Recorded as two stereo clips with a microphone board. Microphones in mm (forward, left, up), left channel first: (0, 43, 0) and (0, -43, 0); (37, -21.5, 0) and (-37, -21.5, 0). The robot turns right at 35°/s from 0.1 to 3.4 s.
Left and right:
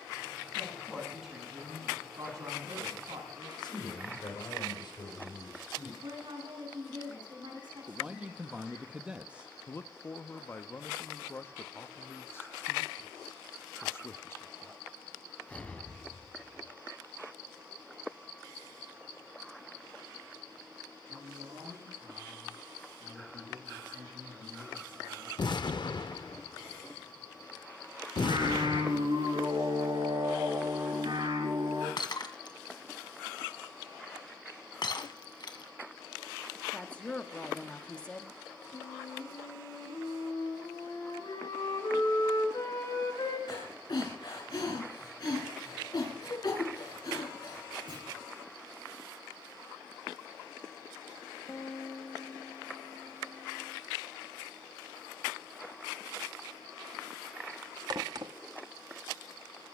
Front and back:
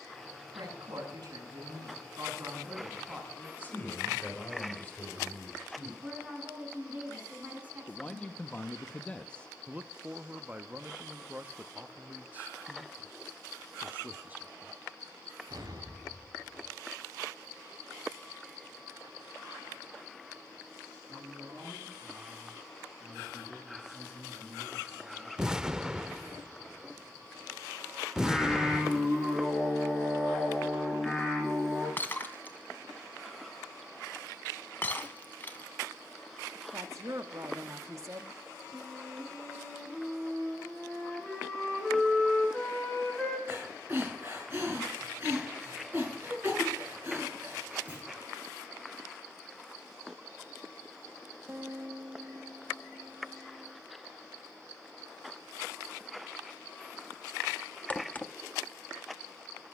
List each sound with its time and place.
0.6 s a woman speaking: 165° left, 7 m; by 3.5 s 95° right, 7 m
3.6 s a man speaking: 65° left, 4 m
6.0 s a woman speaking: 110° right, 7 m
7.9 s a man speaking: 45° right, 0.6 m
9.7 s a man speaking: 130° left, 0.6 m
15.5 s an explosion: 160° left, 2 m
21.1 s a man speaking: 95° right, 8.5 m
25.4 s an explosion: 100° left, 0.5 m
28.2 s singing: 90° right, 5.5 m
32.0 s breaking glass: 65° left, 1.9 m
36.7 s a woman speaking: 160° left, 1.3 m
38.7 s a flute: 80° left, 10 m
43.5 s breathing: 120° left, 7 m
47.9 s a clunk: 110° right, 8.5 m
51.5 s a guitar: 140° left, 1.3 m
57.9 s a crack: 65° right, 0.7 m